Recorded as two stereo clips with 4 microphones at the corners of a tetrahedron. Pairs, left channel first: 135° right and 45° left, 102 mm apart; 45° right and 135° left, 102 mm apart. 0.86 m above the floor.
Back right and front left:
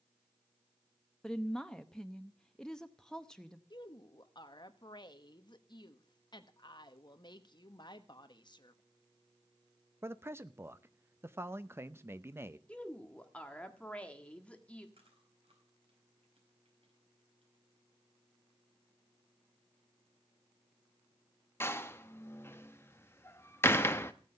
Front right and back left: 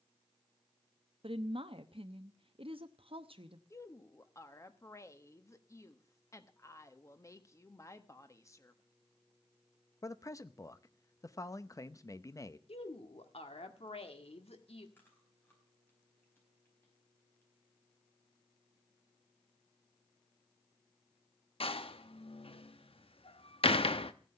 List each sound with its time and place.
1.2 s a woman speaking: 145° left, 0.8 m
3.7 s a woman speaking: 100° right, 1.2 m
10.0 s a man speaking: 10° right, 0.7 m
12.7 s a woman speaking: 55° right, 1.8 m
15.0 s chewing: 25° left, 5 m
21.6 s a door slam: 70° right, 0.8 m